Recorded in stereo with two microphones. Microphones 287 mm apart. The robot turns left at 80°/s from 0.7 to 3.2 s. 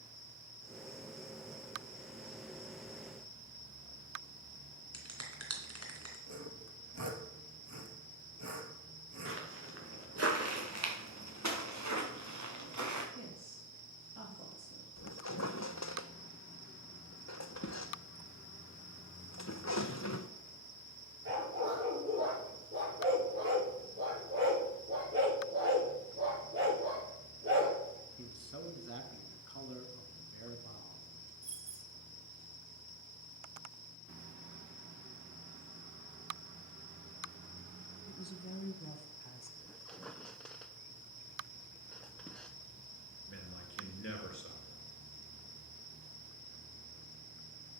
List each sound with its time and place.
4.9 s a finger snap: 60° right (ahead or behind), 2.5 m
6.3 s sawing: 70° right (ahead or behind), 2 m
9.2 s footsteps: 45° right (ahead or behind), 3.5 m; by 13.1 s 85° right, 3.5 m
13.2 s a woman speaking: 55° right (ahead or behind), 4.5 m
15.0 s a squeak: 65° left (ahead or behind), 0.8 m
21.2 s a dog barking: 45° right (ahead or behind), 6 m
28.2 s a man speaking: 50° right (ahead or behind), 1.6 m
31.4 s keys jangling: 25° left (ahead or behind), 1.5 m
38.1 s a woman speaking: 35° left (ahead or behind), 1.1 m
39.6 s a squeak: 5° left (ahead or behind), 0.6 m
43.3 s a man speaking: 50° left (ahead or behind), 3 m